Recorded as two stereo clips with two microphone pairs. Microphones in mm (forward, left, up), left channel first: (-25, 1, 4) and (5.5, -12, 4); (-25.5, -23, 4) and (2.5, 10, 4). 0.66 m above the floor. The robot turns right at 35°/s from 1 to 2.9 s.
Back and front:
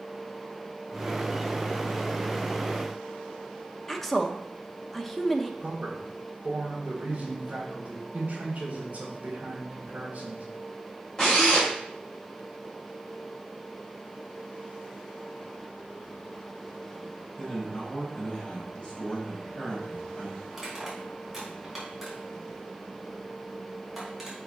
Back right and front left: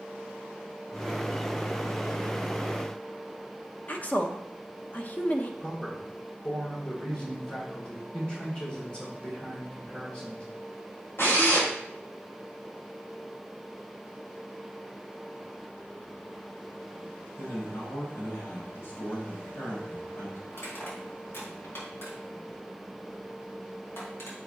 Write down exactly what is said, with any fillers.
Axel, a human... Bumper, born of the reasoning faculty, entrenches itself behind comparisons. In an hour and a half, the score is apparently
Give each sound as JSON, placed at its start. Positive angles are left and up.
{"t": 3.9, "sound": "a woman speaking", "azimuth_deg": -125, "distance_m": 0.9}
{"t": 5.6, "sound": "a man speaking", "azimuth_deg": -75, "distance_m": 2.0}
{"t": 11.2, "sound": "a drill", "azimuth_deg": -130, "distance_m": 3.5}
{"t": 17.4, "sound": "a man speaking", "azimuth_deg": -140, "distance_m": 4.0}
{"t": 20.5, "sound": "crushing", "azimuth_deg": -110, "distance_m": 4.0}